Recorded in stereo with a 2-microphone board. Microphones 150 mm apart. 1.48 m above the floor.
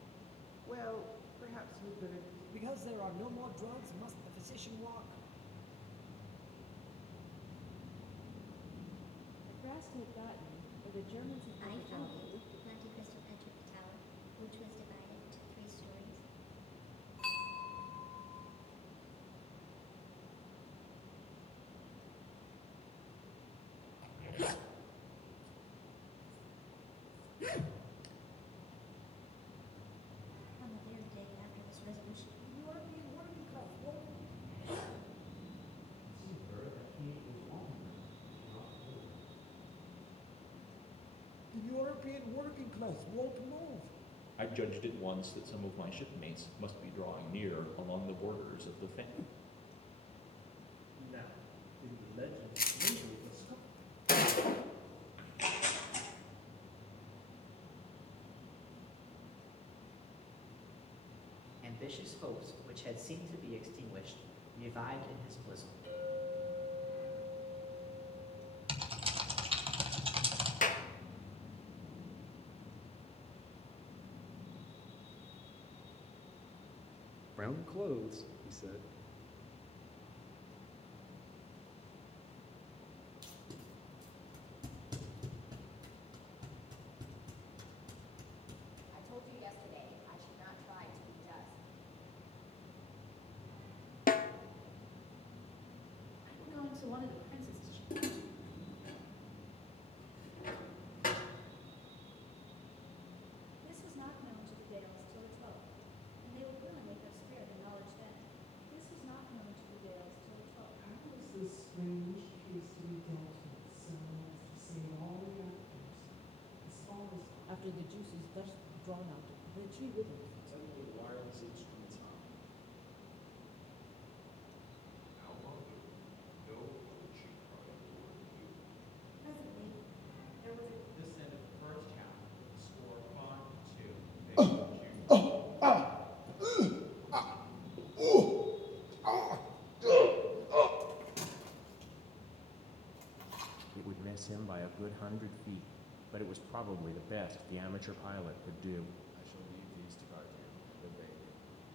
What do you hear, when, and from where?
0.7 s a woman speaking: 25° left (ahead or behind), 0.8 m; by 2.4 s 5° left (ahead or behind), 2 m
2.5 s a man speaking: 45° right (ahead or behind), 1.2 m
9.5 s a woman speaking: 40° left (ahead or behind), 0.9 m
11.6 s a woman speaking: 75° left (ahead or behind), 2.5 m
17.2 s a bell: 5° left (ahead or behind), 2.5 m
24.0 s a zipper: 70° left (ahead or behind), 0.8 m
30.6 s a woman speaking: 25° left (ahead or behind), 3 m
32.5 s a man speaking: 15° left (ahead or behind), 3.5 m
34.3 s a zipper: 60° left (ahead or behind), 7.5 m
36.0 s a man speaking: 20° left (ahead or behind), 5 m
41.5 s a man speaking: 85° left, 1.3 m
44.4 s a man speaking: 65° left (ahead or behind), 1.7 m
49.1 s a whoosh: 15° left (ahead or behind), 0.6 m
51.0 s a man speaking: 85° right, 1.9 m
52.6 s a gunshot: 80° left, 1.1 m
55.2 s tearing paper: 55° left (ahead or behind), 2.5 m
61.6 s a man speaking: 5° right (ahead or behind), 4 m
65.8 s a clink: 20° left (ahead or behind), 7.5 m
68.7 s typing on a keyboard: 35° right (ahead or behind), 1.2 m
70.6 s a clap: 60° left (ahead or behind), 1.1 m
77.4 s a man speaking: 5° right (ahead or behind), 1.1 m
83.2 s tape being pulled: 25° right (ahead or behind), 2.5 m
88.9 s a woman speaking: 25° right (ahead or behind), 4.5 m
94.1 s a snare drum: 70° left (ahead or behind), 0.6 m
96.2 s a woman speaking: 20° left (ahead or behind), 4 m
97.9 s dishes clattering: 70° left (ahead or behind), 1.7 m
103.6 s a woman speaking: 45° right (ahead or behind), 2.5 m
108.7 s a woman speaking: 40° left (ahead or behind), 1.6 m
110.8 s a woman speaking: 35° left (ahead or behind), 6 m
117.5 s a woman speaking: 35° right (ahead or behind), 1.0 m
120.5 s a man speaking: 65° left (ahead or behind), 4 m
125.2 s a man speaking: 25° left (ahead or behind), 7.5 m
129.2 s a woman speaking: 70° left (ahead or behind), 7 m
130.9 s a woman speaking: 85° left, 4.5 m
134.4 s a shout: 25° right (ahead or behind), 0.8 m
140.8 s a bell: 45° right (ahead or behind), 3.5 m
143.8 s a man speaking: 30° right (ahead or behind), 0.8 m
149.1 s a man speaking: 30° right (ahead or behind), 1.9 m